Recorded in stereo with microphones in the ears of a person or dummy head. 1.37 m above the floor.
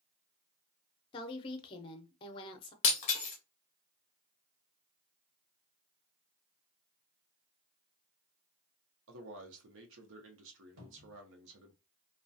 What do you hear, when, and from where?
1.1 s a woman speaking: 30° left (ahead or behind), 0.6 m
2.8 s breaking glass: 45° left (ahead or behind), 0.6 m
9.1 s a man speaking: 70° right (ahead or behind), 0.8 m
10.8 s a cupboard door: 85° right, 1.2 m